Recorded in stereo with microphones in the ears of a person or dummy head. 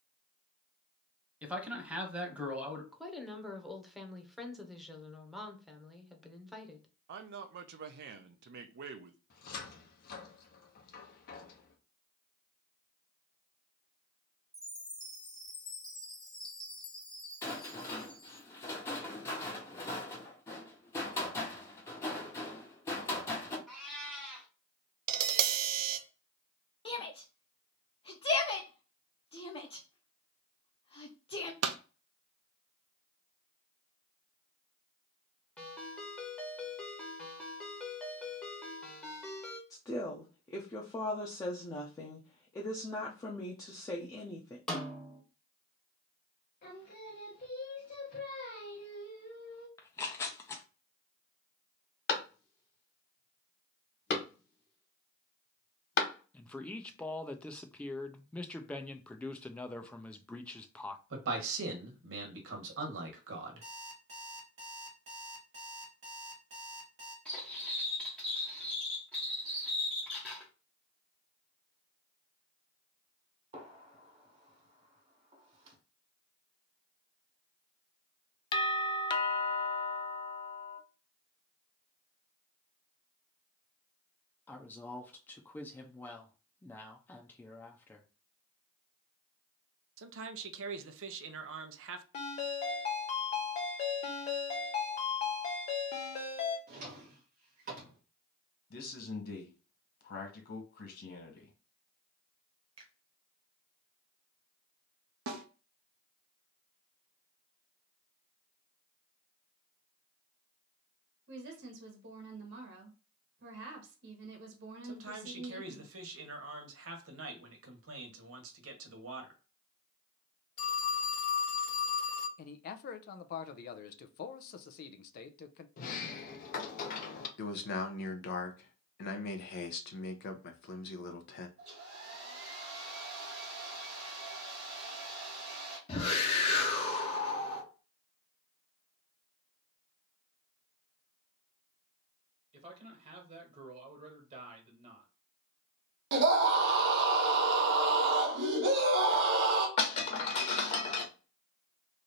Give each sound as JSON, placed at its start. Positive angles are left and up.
{"t": 1.4, "sound": "a man speaking", "side_deg": -5, "distance_m": 1.3}
{"t": 2.9, "sound": "a woman speaking", "side_deg": 0, "distance_m": 1.1}
{"t": 7.1, "sound": "a man speaking", "side_deg": -60, "distance_m": 0.6}
{"t": 9.3, "sound": "a cupboard door", "side_deg": 55, "distance_m": 1.0}
{"t": 14.5, "sound": "a chime", "side_deg": 5, "distance_m": 0.8}
{"t": 17.4, "sound": "a rattle", "side_deg": 15, "distance_m": 1.1}
{"t": 23.7, "sound": "a cat meowing", "side_deg": 0, "distance_m": 1.1}
{"t": 25.1, "sound": "tapping", "side_deg": -50, "distance_m": 0.6}
{"t": 26.9, "sound": "a shout", "side_deg": 30, "distance_m": 0.7}
{"t": 31.6, "sound": "a pop", "side_deg": -75, "distance_m": 0.6}
{"t": 35.6, "sound": "a ringtone", "side_deg": 10, "distance_m": 1.1}
{"t": 39.7, "sound": "a woman speaking", "side_deg": 20, "distance_m": 0.7}
{"t": 44.7, "sound": "a snare drum", "side_deg": 5, "distance_m": 1.3}
{"t": 46.6, "sound": "singing", "side_deg": 50, "distance_m": 1.3}
{"t": 49.8, "sound": "tearing paper", "side_deg": 20, "distance_m": 0.7}
{"t": 52.1, "sound": "a clap", "side_deg": 70, "distance_m": 1.6}
{"t": 56.3, "sound": "a man speaking", "side_deg": 5, "distance_m": 0.7}
{"t": 61.1, "sound": "a man speaking", "side_deg": -75, "distance_m": 1.3}
{"t": 63.6, "sound": "an alarm clock", "side_deg": -35, "distance_m": 1.4}
{"t": 67.2, "sound": "cutlery clinking", "side_deg": 10, "distance_m": 0.9}
{"t": 73.5, "sound": "a gunshot", "side_deg": -40, "distance_m": 1.9}
{"t": 78.5, "sound": "a doorbell", "side_deg": 30, "distance_m": 0.5}
{"t": 84.5, "sound": "a woman speaking", "side_deg": 10, "distance_m": 0.8}
{"t": 90.0, "sound": "a man speaking", "side_deg": -75, "distance_m": 0.8}
{"t": 92.1, "sound": "a ringtone", "side_deg": 35, "distance_m": 0.7}
{"t": 96.7, "sound": "a drawer", "side_deg": -45, "distance_m": 0.9}
{"t": 98.7, "sound": "a man speaking", "side_deg": 60, "distance_m": 1.8}
{"t": 102.8, "sound": "a finger snap", "side_deg": -35, "distance_m": 1.0}
{"t": 105.3, "sound": "a snare drum", "side_deg": -85, "distance_m": 0.8}
{"t": 111.3, "sound": "a woman speaking", "side_deg": -60, "distance_m": 1.3}
{"t": 114.8, "sound": "a man speaking", "side_deg": -80, "distance_m": 1.3}
{"t": 120.6, "sound": "a phone ringing", "side_deg": 60, "distance_m": 1.5}
{"t": 122.4, "sound": "a man speaking", "side_deg": 55, "distance_m": 0.6}
{"t": 125.8, "sound": "a sliding door", "side_deg": 50, "distance_m": 0.8}
{"t": 127.4, "sound": "a man speaking", "side_deg": 60, "distance_m": 0.8}
{"t": 131.6, "sound": "a hair dryer", "side_deg": -65, "distance_m": 1.2}
{"t": 135.9, "sound": "a whoosh", "side_deg": 35, "distance_m": 0.9}
{"t": 142.5, "sound": "a man speaking", "side_deg": -35, "distance_m": 1.6}
{"t": 146.1, "sound": "a scream", "side_deg": -65, "distance_m": 0.9}
{"t": 149.8, "sound": "breaking glass", "side_deg": 40, "distance_m": 1.5}